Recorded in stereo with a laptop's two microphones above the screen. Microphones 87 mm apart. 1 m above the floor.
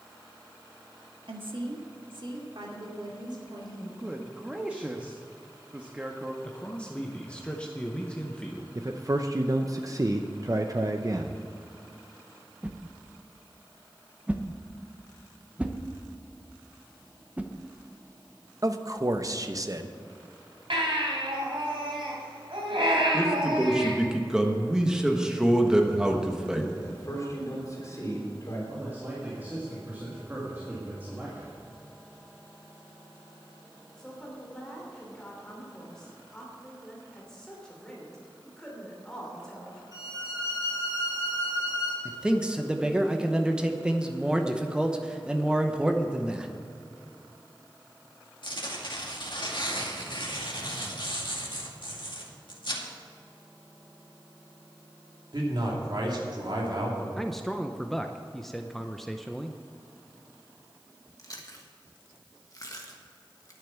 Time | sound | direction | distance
1.3 | a woman speaking | 80° right | 1.4 m
4.0 | a man speaking | 15° right (ahead or behind) | 1.1 m
6.4 | a man speaking | 10° left (ahead or behind) | 0.8 m
8.8 | a man speaking | 40° right (ahead or behind) | 0.7 m
12.6 | a whoosh | 15° right (ahead or behind) | 0.9 m
18.6 | a man speaking | 40° right (ahead or behind) | 0.7 m
20.7 | a baby crying | 80° right | 3 m
23.1 | a man speaking | 10° right (ahead or behind) | 1.1 m
26.7 | a man speaking | 40° left (ahead or behind) | 3 m
28.7 | a man speaking | 25° right (ahead or behind) | 2.0 m
34.0 | a woman speaking | 5° left (ahead or behind) | 3 m
39.9 | a violin | 50° right (ahead or behind) | 3.5 m
42.0 | a man speaking | 10° right (ahead or behind) | 0.9 m
48.4 | tearing paper | 65° left (ahead or behind) | 2 m
55.3 | a man speaking | 60° right (ahead or behind) | 2.5 m
57.2 | a man speaking | centre (ahead or behind) | 0.5 m
61.2 | chewing | 40° left (ahead or behind) | 1.3 m